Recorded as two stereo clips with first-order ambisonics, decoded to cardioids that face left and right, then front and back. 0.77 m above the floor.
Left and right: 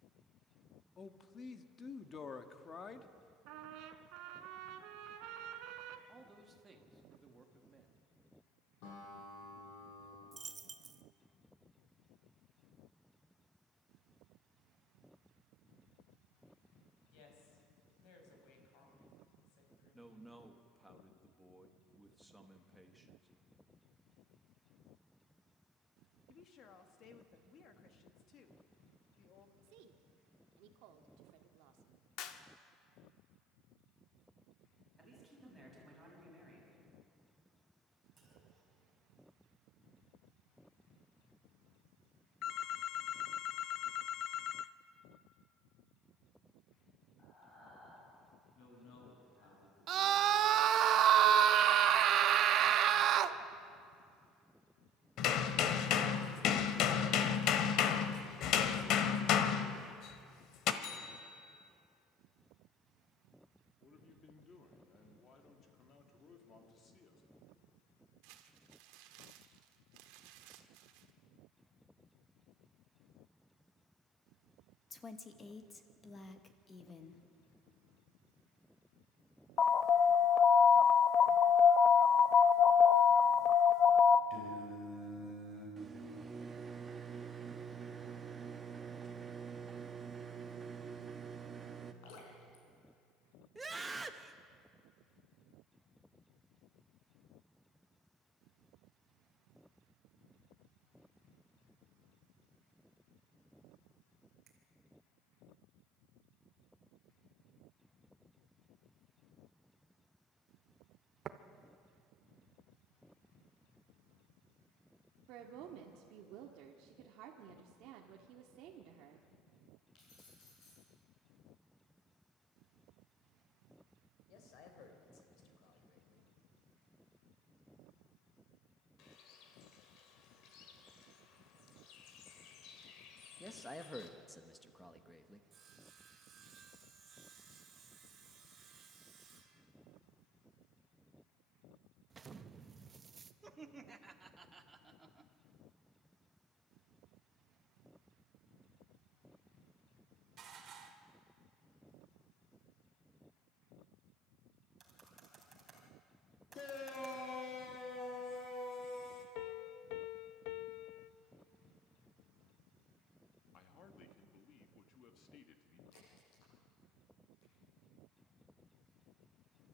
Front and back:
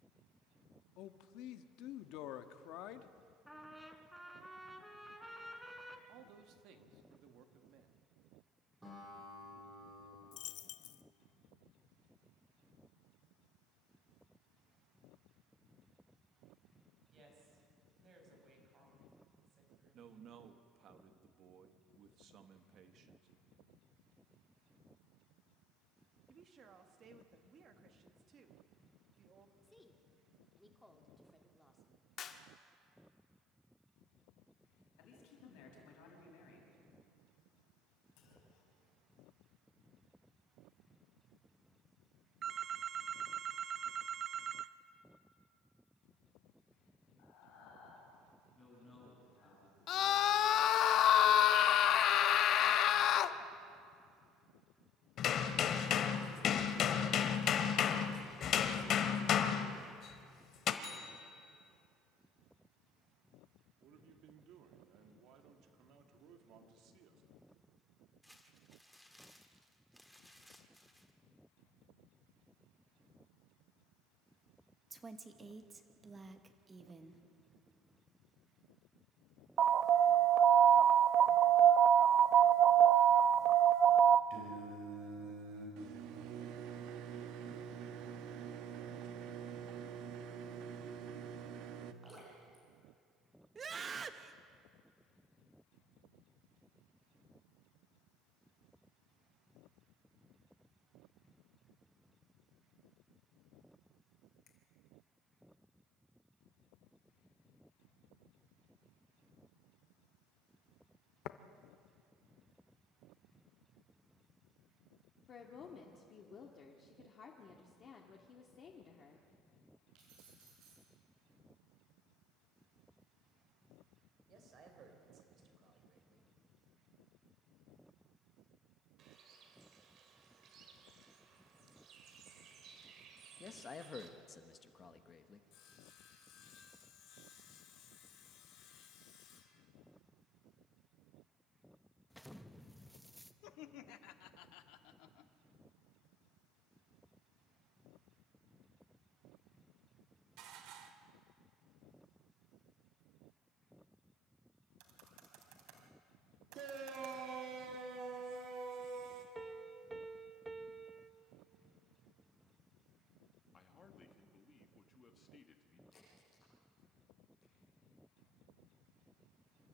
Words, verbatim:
Oh, please do, Dora cried. All those things are the work of men. Yes, there's a way, Carl, said Gertie. No, no, pouted the boy with some impatience. To be sure, I'll stay with them. We are Christians, too. The old... See. And he called to Frederick Lawson. At least keep him there till my daughter be married. No, no. To see us. Twenty-eight black even. For a moment, bewildered, she could hardly understand what he was saying to her. Yes, I have heard, said Mister Crowley gravely. Yes, I have heard, said Mister Crowley gravely. I hardly can believe what you have stated to me.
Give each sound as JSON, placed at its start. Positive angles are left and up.
{"t": 1.0, "sound": "a man speaking", "azimuth_deg": 25, "distance_m": 1.0}
{"t": 3.5, "sound": "a trumpet", "azimuth_deg": -90, "distance_m": 1.2}
{"t": 6.1, "sound": "a man speaking", "azimuth_deg": -160, "distance_m": 1.6}
{"t": 8.8, "sound": "a guitar", "azimuth_deg": 95, "distance_m": 9.5}
{"t": 10.3, "sound": "a dropped coin", "azimuth_deg": -20, "distance_m": 0.7}
{"t": 17.1, "sound": "a woman speaking", "azimuth_deg": 115, "distance_m": 4.0}
{"t": 19.9, "sound": "a man speaking", "azimuth_deg": 180, "distance_m": 1.2}
{"t": 26.3, "sound": "a woman speaking", "azimuth_deg": 130, "distance_m": 1.4}
{"t": 29.6, "sound": "a woman speaking", "azimuth_deg": -85, "distance_m": 1.6}
{"t": 32.2, "sound": "a clap", "azimuth_deg": 55, "distance_m": 1.1}
{"t": 35.0, "sound": "a man speaking", "azimuth_deg": 0, "distance_m": 6.5}
{"t": 38.2, "sound": "a clunk", "azimuth_deg": -10, "distance_m": 5.5}
{"t": 42.4, "sound": "a phone ringing", "azimuth_deg": 120, "distance_m": 0.5}
{"t": 47.2, "sound": "breathing", "azimuth_deg": 20, "distance_m": 5.0}
{"t": 48.5, "sound": "a man speaking", "azimuth_deg": 75, "distance_m": 7.5}
{"t": 49.9, "sound": "a scream", "azimuth_deg": -45, "distance_m": 0.8}
{"t": 55.2, "sound": "hammering", "azimuth_deg": 50, "distance_m": 1.1}
{"t": 60.8, "sound": "a bell", "azimuth_deg": 70, "distance_m": 1.6}
{"t": 63.8, "sound": "a man speaking", "azimuth_deg": 150, "distance_m": 2.0}
{"t": 68.2, "sound": "crumpling", "azimuth_deg": -85, "distance_m": 1.5}
{"t": 74.9, "sound": "a woman speaking", "azimuth_deg": 125, "distance_m": 1.0}
{"t": 79.6, "sound": "an alarm", "azimuth_deg": 140, "distance_m": 0.6}
{"t": 84.3, "sound": "singing", "azimuth_deg": 150, "distance_m": 4.0}
{"t": 85.8, "sound": "a microwave", "azimuth_deg": -160, "distance_m": 1.0}
{"t": 92.0, "sound": "dripping", "azimuth_deg": 100, "distance_m": 4.0}
{"t": 93.5, "sound": "a scream", "azimuth_deg": -155, "distance_m": 0.6}
{"t": 104.5, "sound": "a finger snap", "azimuth_deg": -40, "distance_m": 2.5}
{"t": 111.2, "sound": "tapping", "azimuth_deg": -30, "distance_m": 0.8}
{"t": 115.3, "sound": "a woman speaking", "azimuth_deg": -55, "distance_m": 1.3}
{"t": 120.0, "sound": "keys jangling", "azimuth_deg": 140, "distance_m": 8.0}
{"t": 124.3, "sound": "a man speaking", "azimuth_deg": 125, "distance_m": 3.0}
{"t": 129.0, "sound": "a bird", "azimuth_deg": 125, "distance_m": 1.9}
{"t": 133.4, "sound": "a man speaking", "azimuth_deg": 10, "distance_m": 0.9}
{"t": 135.5, "sound": "sawing", "azimuth_deg": -25, "distance_m": 2.5}
{"t": 142.1, "sound": "an explosion", "azimuth_deg": -80, "distance_m": 0.6}
{"t": 143.4, "sound": "laughter", "azimuth_deg": -15, "distance_m": 1.2}
{"t": 150.4, "sound": "dishes clattering", "azimuth_deg": -150, "distance_m": 1.8}
{"t": 154.8, "sound": "typing on a keyboard", "azimuth_deg": -170, "distance_m": 3.0}
{"t": 156.5, "sound": "a shout", "azimuth_deg": 140, "distance_m": 1.8}
{"t": 159.3, "sound": "a piano", "azimuth_deg": 95, "distance_m": 0.7}
{"t": 163.5, "sound": "a man speaking", "azimuth_deg": 60, "distance_m": 1.4}
{"t": 165.9, "sound": "a crack", "azimuth_deg": 70, "distance_m": 8.5}